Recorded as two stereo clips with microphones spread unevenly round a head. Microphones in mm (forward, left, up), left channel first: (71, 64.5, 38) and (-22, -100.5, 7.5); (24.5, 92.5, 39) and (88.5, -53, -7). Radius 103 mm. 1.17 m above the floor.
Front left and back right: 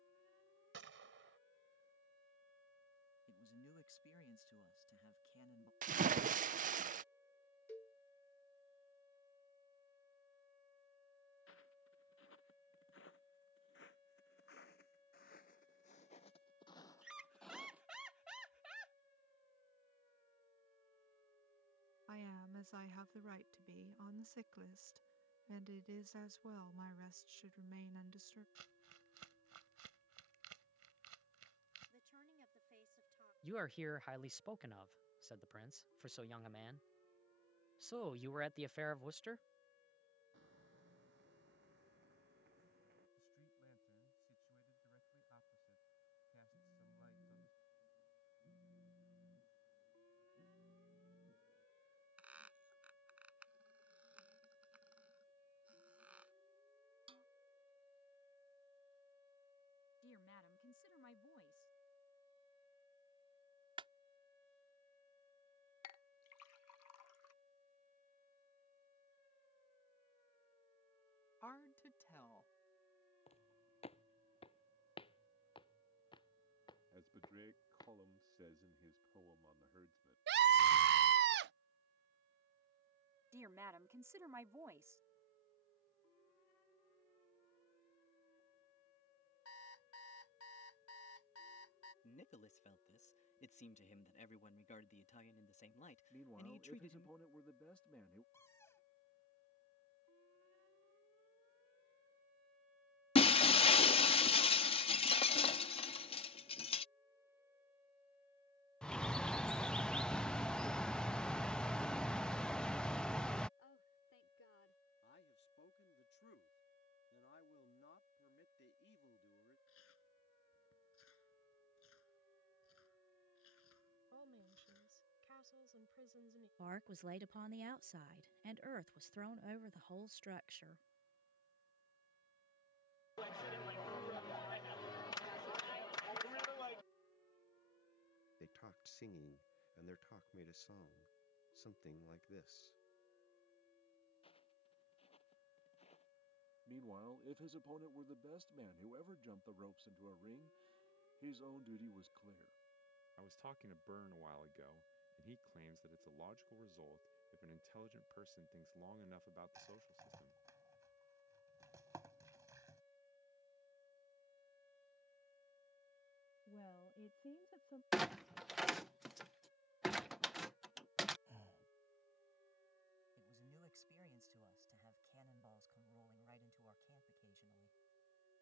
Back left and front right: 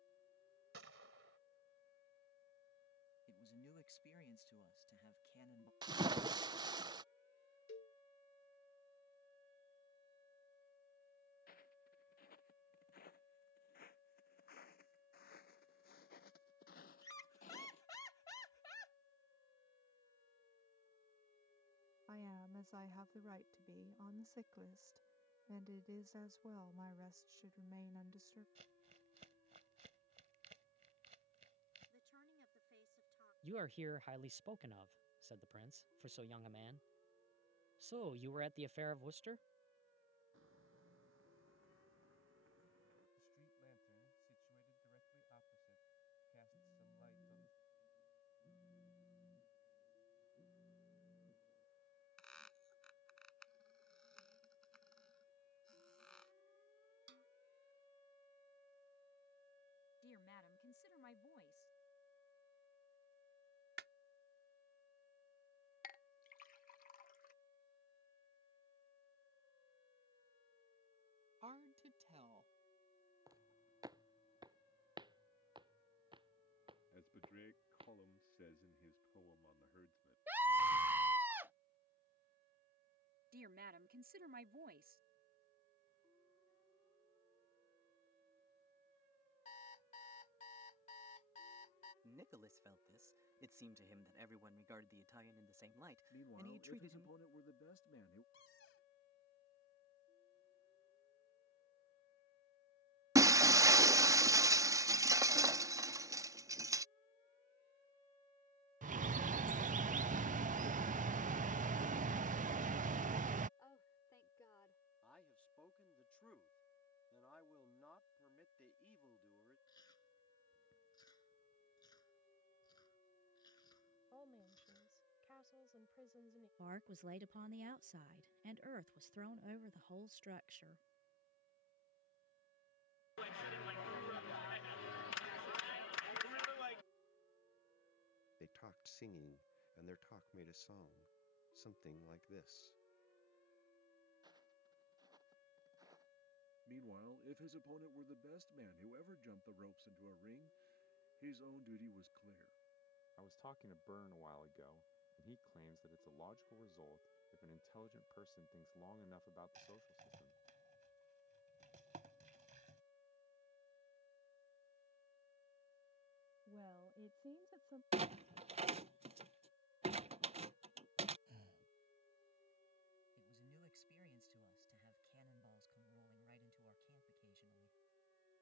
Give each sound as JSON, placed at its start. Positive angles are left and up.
{"t": 0.7, "sound": "a gunshot", "azimuth_deg": -95}
{"t": 3.3, "sound": "a man speaking", "azimuth_deg": 95}
{"t": 5.8, "sound": "a splash", "azimuth_deg": -105}
{"t": 7.7, "sound": "a cowbell", "azimuth_deg": 140}
{"t": 11.5, "sound": "footsteps", "azimuth_deg": 90}
{"t": 17.0, "sound": "a squeak", "azimuth_deg": 145}
{"t": 22.1, "sound": "a woman speaking", "azimuth_deg": -140}
{"t": 28.6, "sound": "crumpling", "azimuth_deg": -130}
{"t": 31.9, "sound": "a woman speaking", "azimuth_deg": -75}
{"t": 33.4, "sound": "a man speaking", "azimuth_deg": -35}
{"t": 40.3, "sound": "footsteps", "azimuth_deg": -95}
{"t": 43.2, "sound": "a man speaking", "azimuth_deg": 80}
{"t": 46.5, "sound": "a phone buzzing", "azimuth_deg": -170}
{"t": 52.2, "sound": "a squeak", "azimuth_deg": 145}
{"t": 57.1, "sound": "a snare drum", "azimuth_deg": -55}
{"t": 60.0, "sound": "a woman speaking", "azimuth_deg": 100}
{"t": 63.8, "sound": "a clap", "azimuth_deg": -55}
{"t": 65.8, "sound": "a clink", "azimuth_deg": 80}
{"t": 71.4, "sound": "a woman speaking", "azimuth_deg": -20}
{"t": 73.3, "sound": "footsteps", "azimuth_deg": 5}
{"t": 76.9, "sound": "a man speaking", "azimuth_deg": 170}
{"t": 80.3, "sound": "a scream", "azimuth_deg": -140}
{"t": 83.3, "sound": "a woman speaking", "azimuth_deg": -45}
{"t": 89.5, "sound": "an alarm clock", "azimuth_deg": 80}
{"t": 92.0, "sound": "a man speaking", "azimuth_deg": 5}
{"t": 96.1, "sound": "a man speaking", "azimuth_deg": 150}
{"t": 98.3, "sound": "a cupboard door", "azimuth_deg": 140}
{"t": 103.2, "sound": "breaking glass", "azimuth_deg": 15}
{"t": 108.8, "sound": "a bird", "azimuth_deg": -20}
{"t": 113.6, "sound": "a woman speaking", "azimuth_deg": 45}
{"t": 115.0, "sound": "a man speaking", "azimuth_deg": 30}
{"t": 119.7, "sound": "chewing", "azimuth_deg": 50}
{"t": 124.1, "sound": "a woman speaking", "azimuth_deg": -155}
{"t": 126.6, "sound": "a woman speaking", "azimuth_deg": -85}
{"t": 133.2, "sound": "a clap", "azimuth_deg": 135}
{"t": 138.4, "sound": "a man speaking", "azimuth_deg": 90}
{"t": 144.2, "sound": "footsteps", "azimuth_deg": 0}
{"t": 146.7, "sound": "a man speaking", "azimuth_deg": -60}
{"t": 153.2, "sound": "a man speaking", "azimuth_deg": -175}
{"t": 159.6, "sound": "a rattle", "azimuth_deg": -40}
{"t": 166.5, "sound": "a woman speaking", "azimuth_deg": -5}
{"t": 167.9, "sound": "a clunk", "azimuth_deg": -35}
{"t": 171.3, "sound": "breathing", "azimuth_deg": -40}
{"t": 173.2, "sound": "a man speaking", "azimuth_deg": -45}